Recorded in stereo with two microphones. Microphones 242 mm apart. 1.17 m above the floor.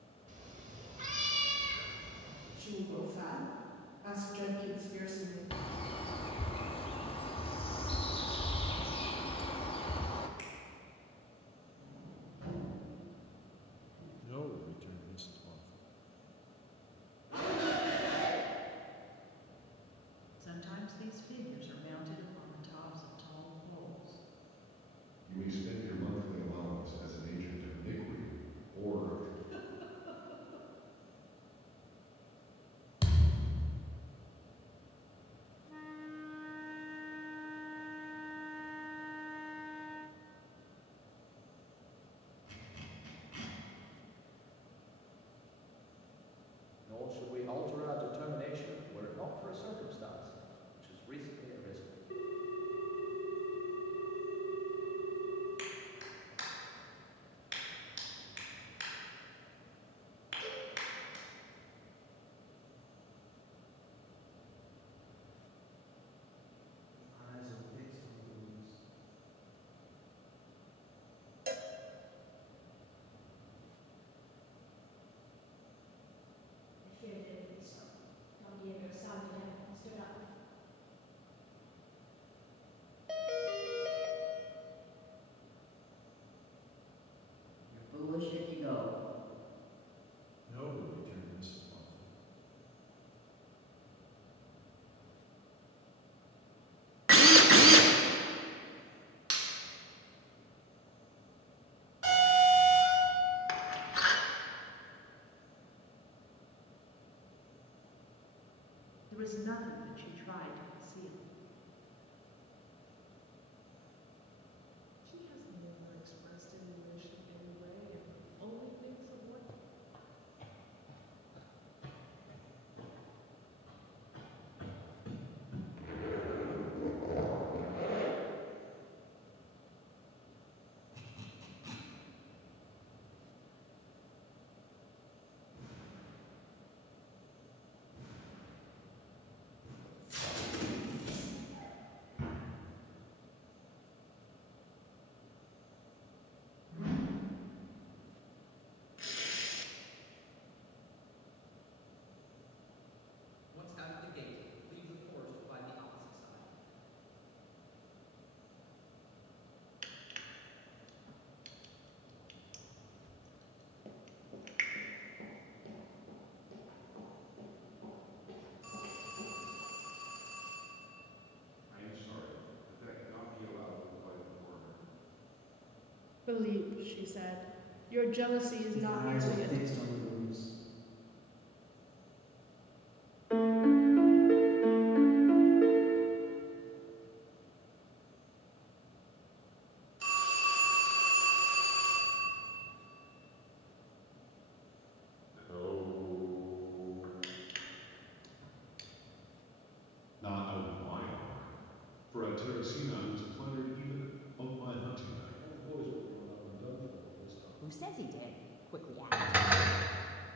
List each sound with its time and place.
0.3 s a cat meowing: 30° right (ahead or behind), 1.0 m
2.6 s a woman speaking: 35° right (ahead or behind), 3.5 m
5.5 s a bird: 25° left (ahead or behind), 0.6 m
10.4 s a finger snap: 65° left (ahead or behind), 2.5 m
11.8 s a sliding door: 85° right, 3.5 m
14.2 s a man speaking: 25° left (ahead or behind), 0.7 m
17.3 s a shout: 75° left (ahead or behind), 3.5 m
20.4 s a woman speaking: 70° left (ahead or behind), 1.6 m
25.2 s a man speaking: 30° right (ahead or behind), 4 m
29.4 s laughter: 30° left (ahead or behind), 3 m
33.0 s a thud: 20° left (ahead or behind), 1.1 m
35.7 s a flute: centre (ahead or behind), 0.5 m
42.5 s a zipper: 70° right (ahead or behind), 1.2 m
46.9 s a man speaking: centre (ahead or behind), 2.5 m
52.1 s a ringtone: 50° left (ahead or behind), 1.0 m
55.6 s a clap: 50° right (ahead or behind), 2 m
60.4 s a cowbell: centre (ahead or behind), 3.5 m
66.9 s a man speaking: 10° right (ahead or behind), 3.5 m
71.5 s a cowbell: 40° right (ahead or behind), 0.6 m
76.8 s a woman speaking: 30° left (ahead or behind), 2 m
83.1 s a doorbell: 5° right (ahead or behind), 1.3 m
87.7 s a man speaking: 60° right (ahead or behind), 2.5 m
90.5 s a man speaking: 20° right (ahead or behind), 2.5 m
97.1 s a drill: 60° right (ahead or behind), 0.8 m
99.3 s a clap: 70° right (ahead or behind), 0.8 m
102.0 s an alarm: 75° right (ahead or behind), 4.5 m
103.5 s a door slam: 65° left (ahead or behind), 0.7 m
109.1 s a woman speaking: 75° left (ahead or behind), 1.5 m
115.0 s a woman speaking: 70° right (ahead or behind), 1.4 m
119.5 s footsteps: 15° left (ahead or behind), 1.5 m; by 125.6 s 70° left (ahead or behind), 3.5 m
125.8 s a zipper: 40° left (ahead or behind), 1.3 m
130.9 s a zipper: 15° right (ahead or behind), 1.4 m
135.5 s an explosion: 45° right (ahead or behind), 4 m
139.8 s tape being pulled: 75° left (ahead or behind), 2.5 m
141.5 s a drawer: 50° right (ahead or behind), 3.5 m
146.7 s a whoosh: 85° right, 4 m
149.0 s tearing paper: 55° left (ahead or behind), 0.6 m
153.5 s a man speaking: 80° left, 2.5 m
159.8 s crushing: 30° right (ahead or behind), 0.8 m
163.8 s running footsteps: 30° right (ahead or behind), 1.6 m; by 169.6 s 60° right (ahead or behind), 6.5 m
168.6 s a phone ringing: 10° right (ahead or behind), 2 m
171.7 s a man speaking: 80° right, 3.5 m
176.3 s a woman speaking: 35° right (ahead or behind), 0.8 m
178.7 s a man speaking: centre (ahead or behind), 2 m
183.3 s a piano: 5° left (ahead or behind), 0.9 m
190.0 s a phone ringing: 80° right, 2.5 m
195.4 s singing: 15° left (ahead or behind), 1.5 m
197.2 s crushing: 35° right (ahead or behind), 0.9 m
200.2 s a man speaking: 20° left (ahead or behind), 2.5 m
205.4 s a man speaking: 50° right (ahead or behind), 2.5 m
207.6 s a woman speaking: 15° left (ahead or behind), 0.9 m
209.1 s dishes clattering: 5° right (ahead or behind), 0.9 m